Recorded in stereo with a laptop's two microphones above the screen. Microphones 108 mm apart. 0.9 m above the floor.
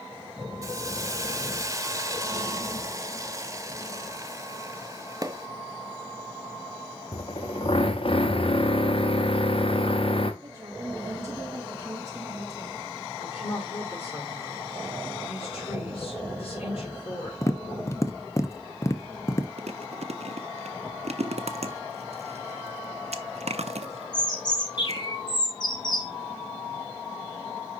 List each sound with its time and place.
0.6 s a hiss: 30° right (ahead or behind), 1.3 m
5.2 s a pop: 35° right (ahead or behind), 0.8 m
7.1 s a drill: 60° left (ahead or behind), 0.9 m
10.4 s a woman speaking: 30° right (ahead or behind), 2.5 m
13.2 s a woman speaking: 60° left (ahead or behind), 5.5 m
17.4 s tapping: 25° left (ahead or behind), 1.0 m
19.6 s chewing: 80° right, 0.7 m
24.1 s a bird: 40° left (ahead or behind), 1.7 m